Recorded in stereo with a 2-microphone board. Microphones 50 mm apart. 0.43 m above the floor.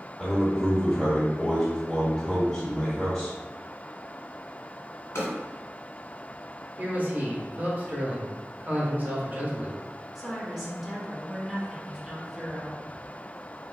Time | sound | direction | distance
0.2 | a man speaking | centre (ahead or behind) | 1.1 m
5.2 | a drawer | 75° left (ahead or behind) | 1.8 m
6.8 | a man speaking | 35° right (ahead or behind) | 0.9 m
10.2 | a woman speaking | 5° right (ahead or behind) | 0.8 m